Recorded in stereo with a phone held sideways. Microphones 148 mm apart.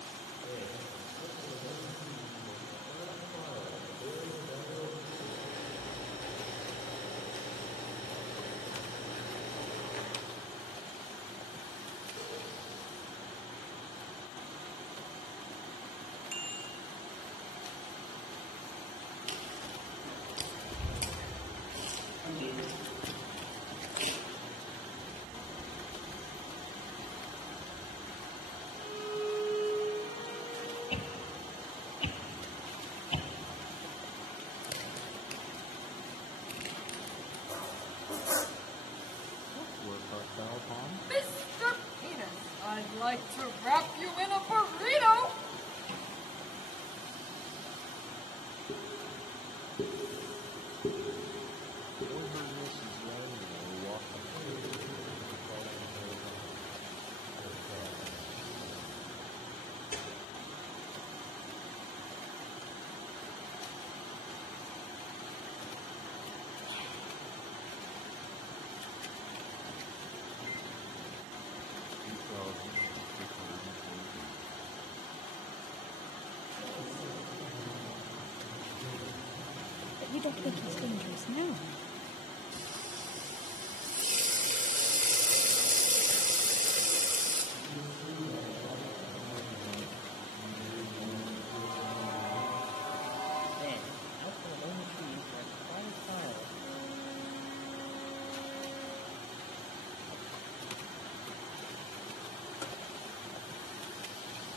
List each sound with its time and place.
0.4 s a man speaking: 65° left (ahead or behind), 3 m; by 5.0 s 20° left (ahead or behind), 3.5 m
5.1 s boiling: 85° left, 6.5 m
10.1 s a clap: 75° left (ahead or behind), 2 m
12.2 s dishes clattering: 45° left (ahead or behind), 7 m
16.3 s a bicycle bell: 75° left (ahead or behind), 3 m
19.3 s chewing: 60° right (ahead or behind), 1.8 m
25.0 s a child speaking: 15° left (ahead or behind), 2 m
28.7 s a violin: 85° right, 8 m
30.9 s a whoosh: 45° left (ahead or behind), 1.4 m
34.6 s a crack: 85° left, 3.5 m
37.5 s cutlery clinking: 20° left (ahead or behind), 0.9 m
39.5 s a man speaking: 30° left (ahead or behind), 1.0 m
41.1 s a shout: centre (ahead or behind), 0.7 m
45.9 s a snare drum: 70° right (ahead or behind), 2 m
48.7 s a pop: 20° left (ahead or behind), 4.5 m
52.1 s a man speaking: 35° right (ahead or behind), 0.7 m
54.1 s a man speaking: 40° right (ahead or behind), 4 m
59.9 s tearing paper: 85° left, 2.5 m
66.7 s whispering: 30° right (ahead or behind), 5 m
70.4 s a microwave: 45° left (ahead or behind), 0.8 m
72.0 s a man speaking: 10° right (ahead or behind), 1.3 m
76.6 s a man speaking: 15° right (ahead or behind), 6 m
80.0 s a woman speaking: 50° left (ahead or behind), 0.6 m
82.5 s frying: 60° right (ahead or behind), 3 m
87.5 s a man speaking: 80° right, 10 m
91.5 s a bell: 40° left (ahead or behind), 5.5 m
93.6 s a man speaking: 60° left (ahead or behind), 1.3 m
96.5 s a flute: 50° left (ahead or behind), 1.1 m
102.6 s tapping: 20° left (ahead or behind), 0.7 m